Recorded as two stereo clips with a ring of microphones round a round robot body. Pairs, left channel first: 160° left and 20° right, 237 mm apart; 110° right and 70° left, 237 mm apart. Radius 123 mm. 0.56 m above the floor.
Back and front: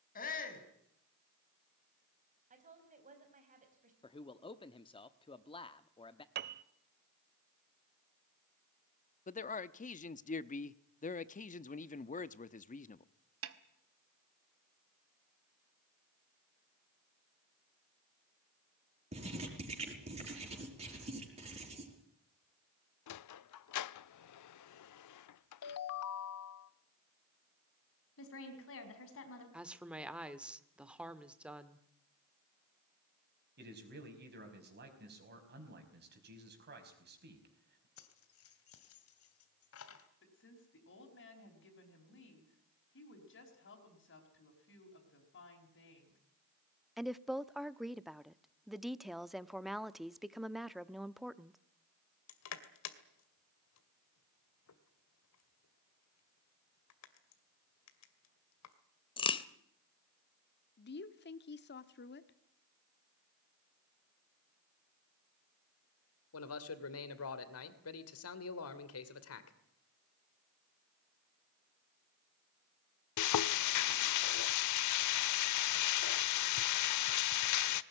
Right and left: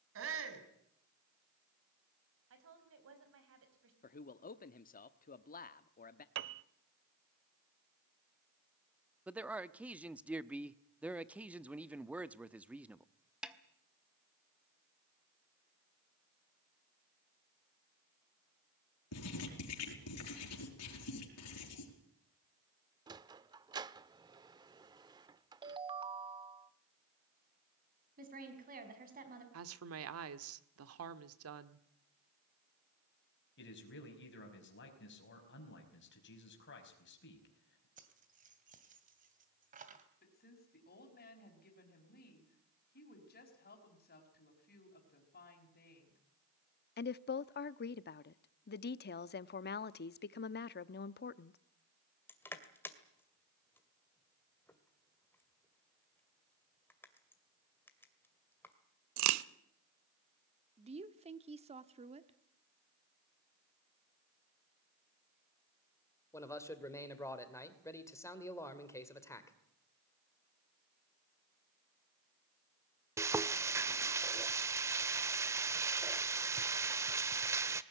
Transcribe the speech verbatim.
Hey! I told him it wasn't my habit to pursue. For who will open himself to a blab or a ba- But there are occasions, dear Bee, there are occasions when even Wordsworth is reasonable. Miss Vrain declared that her stepmother... As for my eyes, the harm is done. It is really either of his likeness or unlikeness to Jesus Christ we speak. But since the old man had given him leave, he would just help himself to a few of the fine things. And if both are agreed about it, the details and formalities become a matter of no importance. Do you think he saw through it? One of us should remain abroad at night, ready to sound the alarm in case of attack.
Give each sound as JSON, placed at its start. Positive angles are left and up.
{"t": 0.1, "sound": "a shout", "azimuth_deg": 100, "distance_m": 4.0}
{"t": 2.5, "sound": "a woman speaking", "azimuth_deg": 35, "distance_m": 4.5}
{"t": 4.0, "sound": "a man speaking", "azimuth_deg": -145, "distance_m": 0.9}
{"t": 6.3, "sound": "a piano", "azimuth_deg": 25, "distance_m": 0.7}
{"t": 9.3, "sound": "a man speaking", "azimuth_deg": 145, "distance_m": 0.8}
{"t": 13.4, "sound": "a snare drum", "azimuth_deg": -20, "distance_m": 1.5}
{"t": 19.1, "sound": "writing", "azimuth_deg": -90, "distance_m": 5.5}
{"t": 23.1, "sound": "a sliding door", "azimuth_deg": 140, "distance_m": 0.5}
{"t": 25.6, "sound": "a ringtone", "azimuth_deg": 135, "distance_m": 0.8}
{"t": 28.2, "sound": "a woman speaking", "azimuth_deg": 125, "distance_m": 4.5}
{"t": 29.5, "sound": "a woman speaking", "azimuth_deg": 65, "distance_m": 1.3}
{"t": 33.6, "sound": "a man speaking", "azimuth_deg": -70, "distance_m": 5.0}
{"t": 38.0, "sound": "keys jangling", "azimuth_deg": 125, "distance_m": 2.5}
{"t": 40.2, "sound": "a woman speaking", "azimuth_deg": -165, "distance_m": 4.5}
{"t": 47.0, "sound": "a woman speaking", "azimuth_deg": -110, "distance_m": 0.7}
{"t": 52.3, "sound": "crushing", "azimuth_deg": 165, "distance_m": 2.0}
{"t": 59.2, "sound": "a crack", "azimuth_deg": 85, "distance_m": 0.8}
{"t": 60.8, "sound": "a woman speaking", "azimuth_deg": 125, "distance_m": 1.3}
{"t": 66.3, "sound": "a man speaking", "azimuth_deg": 170, "distance_m": 2.5}
{"t": 73.2, "sound": "frying", "azimuth_deg": 145, "distance_m": 0.8}